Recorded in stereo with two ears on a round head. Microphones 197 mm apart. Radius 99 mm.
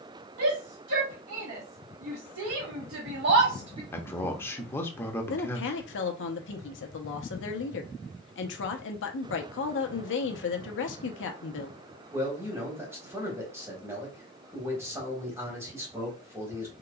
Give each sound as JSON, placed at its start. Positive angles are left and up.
{"t": 0.4, "sound": "a shout", "side_deg": -80, "distance_m": 2.5}
{"t": 3.9, "sound": "a man speaking", "side_deg": 10, "distance_m": 0.6}
{"t": 5.3, "sound": "a woman speaking", "side_deg": 55, "distance_m": 0.7}
{"t": 12.1, "sound": "a man speaking", "side_deg": -10, "distance_m": 1.5}